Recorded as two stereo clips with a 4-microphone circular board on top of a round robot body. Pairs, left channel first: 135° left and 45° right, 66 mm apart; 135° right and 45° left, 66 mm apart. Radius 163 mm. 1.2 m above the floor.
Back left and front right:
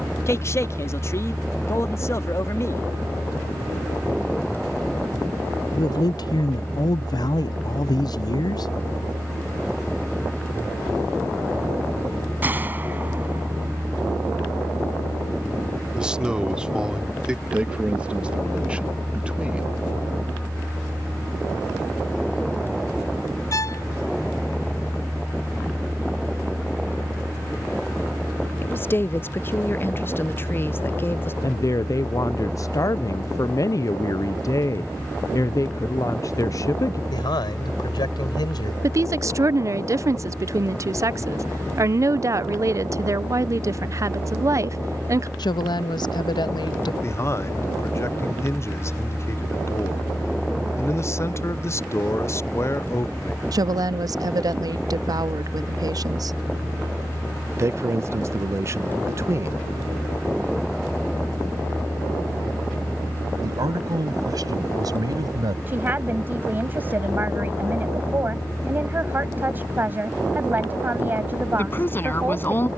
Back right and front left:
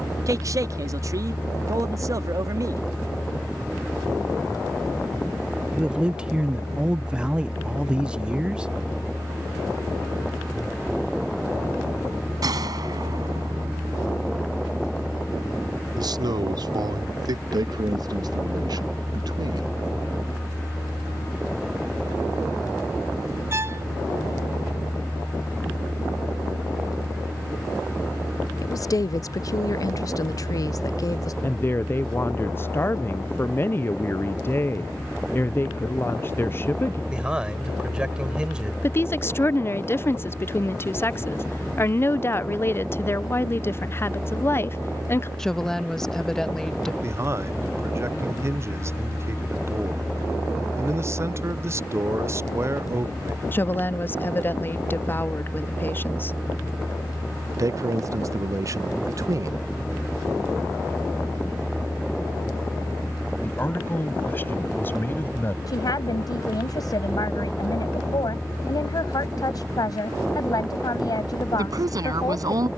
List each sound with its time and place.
0.3 s a man speaking: 85° left
5.7 s a man speaking: 120° left
12.4 s a gunshot: 20° left
16.0 s a man speaking: 35° left
17.5 s a man speaking: 30° left
23.5 s a violin: 95° left
28.6 s a woman speaking: 165° right
31.4 s a woman speaking: 170° left
37.1 s a man speaking: 120° left
38.8 s a woman speaking: 85° right
45.4 s a woman speaking: 140° left
47.0 s a man speaking: 90° left
53.5 s a woman speaking: 75° right
57.6 s a man speaking: 5° left
63.4 s a man speaking: 75° right
65.7 s a woman speaking: 105° right
71.5 s a woman speaking: 75° left